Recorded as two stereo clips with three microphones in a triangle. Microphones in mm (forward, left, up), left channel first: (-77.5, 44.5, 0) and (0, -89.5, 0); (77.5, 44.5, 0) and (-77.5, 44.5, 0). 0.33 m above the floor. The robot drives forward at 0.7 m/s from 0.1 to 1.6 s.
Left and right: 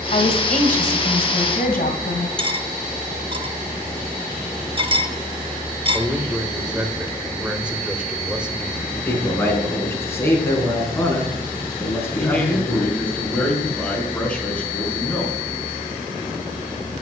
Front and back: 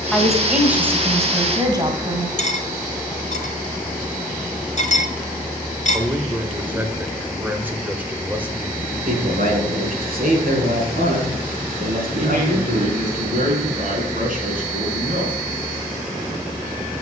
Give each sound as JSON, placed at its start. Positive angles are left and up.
{"t": 0.1, "sound": "a woman speaking", "azimuth_deg": 85, "distance_m": 1.7}
{"t": 2.4, "sound": "cutlery clinking", "azimuth_deg": -15, "distance_m": 0.9}
{"t": 5.9, "sound": "a man speaking", "azimuth_deg": -130, "distance_m": 1.1}
{"t": 8.8, "sound": "a man speaking", "azimuth_deg": -165, "distance_m": 3.0}
{"t": 12.2, "sound": "a man speaking", "azimuth_deg": -160, "distance_m": 4.0}